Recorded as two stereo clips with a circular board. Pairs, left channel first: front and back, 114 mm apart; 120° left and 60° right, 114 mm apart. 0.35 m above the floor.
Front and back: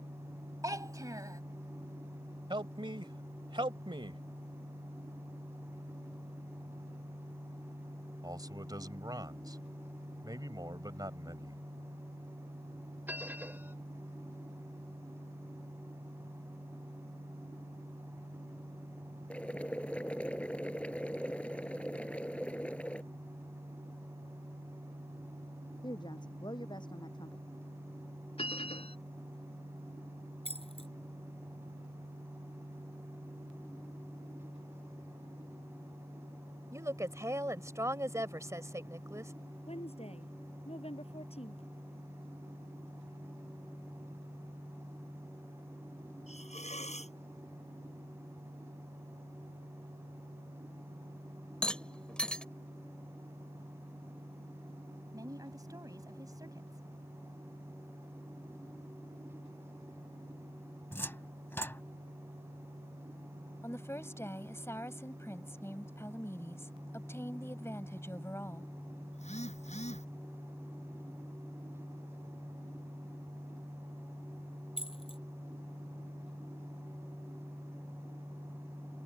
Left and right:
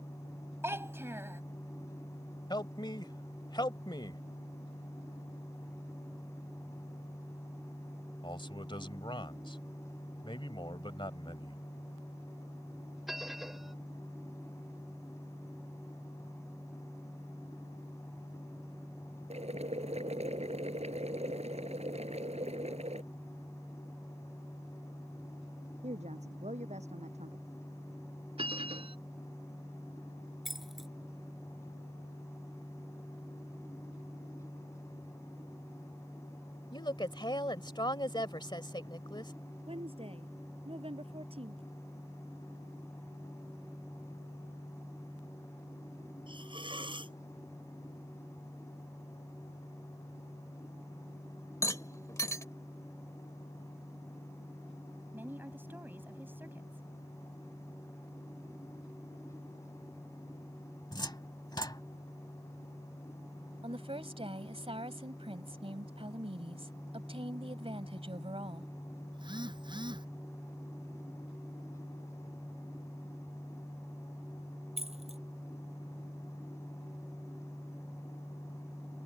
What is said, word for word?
Enter. Help me, help me. Also a dozen bronze. Maybe more, but not many. Here, Johnson, blow your best on that trumpet. You look as hale and strong as ever, says Saint Nicholas. Wednesday, November fourteenth. Many are the stories of his circuits. On the first day, a Saracen prince named Palamedes obtained the advantage over all.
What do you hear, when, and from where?
0.6 s a child speaking: 125° right
2.5 s a man speaking: 155° left
8.2 s a man speaking: 140° left
13.1 s a bell: 145° right
19.3 s boiling: 80° right
25.8 s a woman speaking: 50° right
28.4 s a bell: 30° right
30.4 s keys jangling: 30° left
36.7 s a woman speaking: 130° left
39.7 s a woman speaking: 25° right
46.3 s a hiss: 15° right
51.6 s a rattle: 75° left
55.1 s a woman speaking: 130° right
60.9 s a cupboard door: 70° left
63.6 s a woman speaking: 65° right
69.1 s a phone buzzing: 10° right
74.8 s keys jangling: 35° right